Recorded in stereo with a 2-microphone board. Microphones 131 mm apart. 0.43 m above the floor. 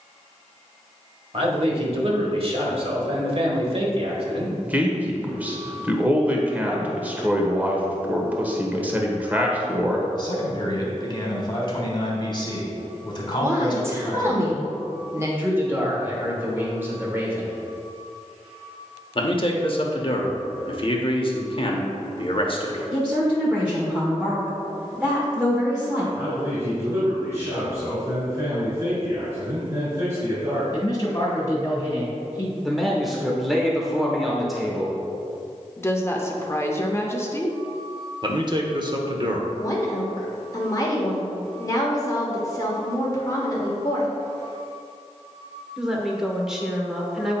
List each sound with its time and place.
1.3 s a man speaking: 50° right (ahead or behind), 1.5 m
4.6 s a man speaking: 15° right (ahead or behind), 1.1 m
10.1 s a man speaking: 35° left (ahead or behind), 1.5 m
13.4 s a woman speaking: 25° right (ahead or behind), 1.2 m
15.4 s a man speaking: 20° right (ahead or behind), 1.6 m
19.1 s a man speaking: 45° left (ahead or behind), 1.0 m
22.9 s a woman speaking: 10° right (ahead or behind), 1.5 m
26.1 s a man speaking: 25° right (ahead or behind), 2.5 m
30.7 s a man speaking: 25° left (ahead or behind), 2 m
32.6 s a man speaking: centre (ahead or behind), 0.9 m
35.8 s a woman speaking: 20° left (ahead or behind), 0.7 m
38.2 s a man speaking: 40° right (ahead or behind), 0.9 m
39.6 s a woman speaking: 25° left (ahead or behind), 1.3 m
45.8 s a woman speaking: 5° right (ahead or behind), 1.0 m